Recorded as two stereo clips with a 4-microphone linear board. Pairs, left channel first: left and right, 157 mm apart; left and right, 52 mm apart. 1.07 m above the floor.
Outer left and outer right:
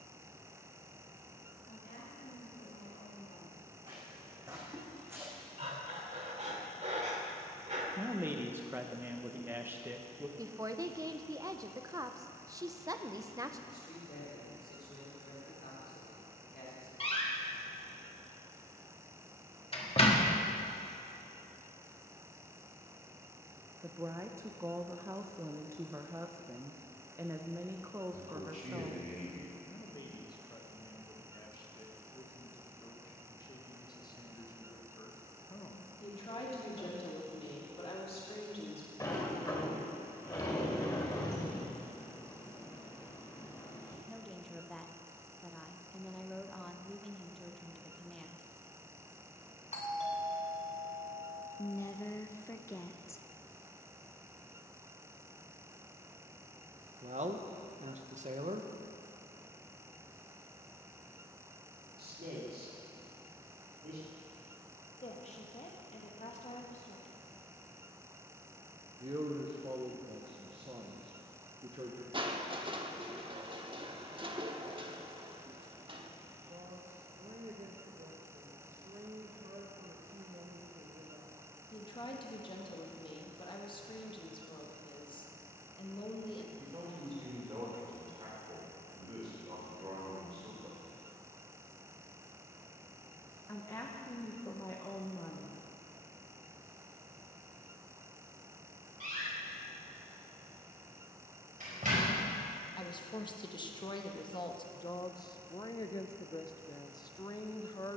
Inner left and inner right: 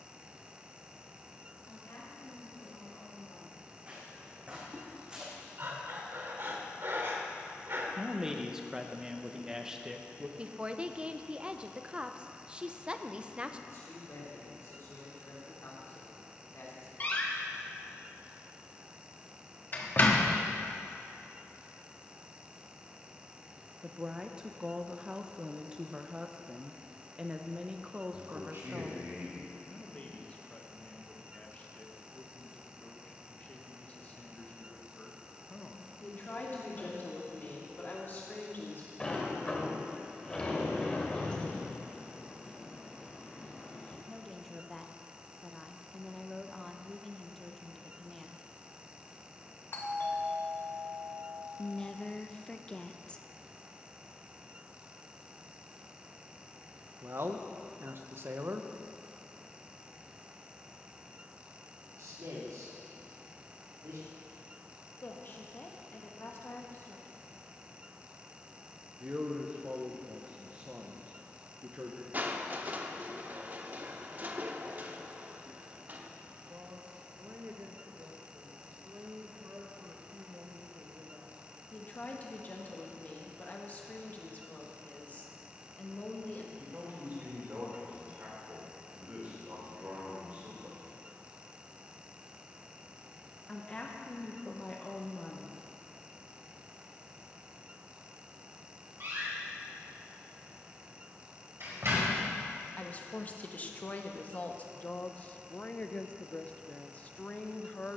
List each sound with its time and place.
1.7 s a woman speaking: 85° left, 5 m
3.9 s footsteps: 30° right (ahead or behind), 3.5 m; by 5.3 s 15° right (ahead or behind), 3 m
5.6 s breathing: 50° right (ahead or behind), 1.5 m
8.0 s a man speaking: 15° right (ahead or behind), 0.9 m
10.4 s a woman speaking: 20° right (ahead or behind), 0.6 m
13.7 s a man speaking: 80° left, 4 m
17.0 s a door slam: 40° left (ahead or behind), 1.5 m
23.8 s a woman speaking: 20° right (ahead or behind), 0.6 m
28.1 s a man speaking: 55° right (ahead or behind), 3 m
29.7 s a man speaking: 25° left (ahead or behind), 1.3 m
36.0 s a woman speaking: 40° left (ahead or behind), 2.5 m
39.0 s a sliding door: 20° left (ahead or behind), 1.9 m
44.1 s a woman speaking: centre (ahead or behind), 0.9 m
49.7 s a doorbell: 45° left (ahead or behind), 1.6 m
51.6 s a woman speaking: 15° left (ahead or behind), 0.6 m
57.0 s a man speaking: 50° right (ahead or behind), 0.8 m
62.0 s a man speaking: 80° right, 2.5 m
65.0 s a woman speaking: 45° left (ahead or behind), 1.5 m
69.0 s a man speaking: 35° right (ahead or behind), 0.9 m
72.1 s crushing: 35° right (ahead or behind), 0.8 m
76.4 s a woman speaking: 50° right (ahead or behind), 1.0 m
81.7 s a woman speaking: 30° left (ahead or behind), 1.5 m
86.6 s a man speaking: 35° right (ahead or behind), 4 m
93.5 s a woman speaking: 20° left (ahead or behind), 0.9 m
99.0 s a door slam: 55° right (ahead or behind), 4.5 m
102.8 s a woman speaking: 30° left (ahead or behind), 1.0 m
104.7 s a woman speaking: 25° left (ahead or behind), 0.6 m